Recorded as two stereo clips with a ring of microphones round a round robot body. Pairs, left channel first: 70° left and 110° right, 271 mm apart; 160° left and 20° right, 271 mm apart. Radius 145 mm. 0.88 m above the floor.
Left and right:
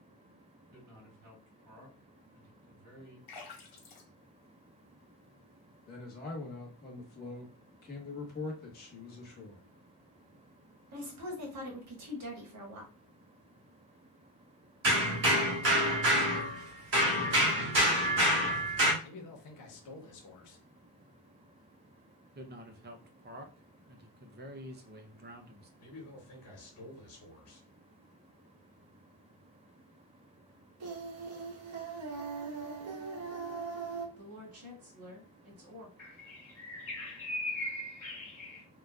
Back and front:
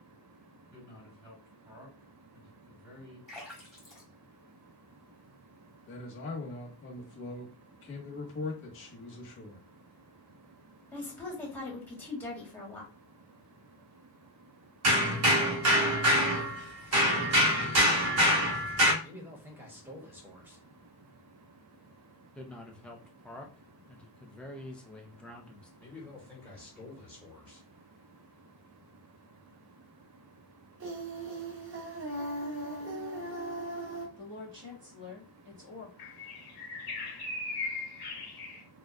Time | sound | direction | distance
0.7 | a man speaking | 95° right | 2.5 m
3.3 | a splash | 65° left | 1.1 m
5.9 | a man speaking | 120° left | 1.3 m
10.9 | a woman speaking | 120° right | 1.3 m
14.8 | hammering | 60° right | 1.2 m
19.0 | a man speaking | 60° left | 0.9 m
22.4 | a man speaking | 120° right | 0.6 m
25.8 | a man speaking | 75° left | 1.3 m
30.8 | singing | 70° right | 0.7 m
34.2 | a woman speaking | 75° right | 1.6 m
36.0 | a bird | 155° left | 1.5 m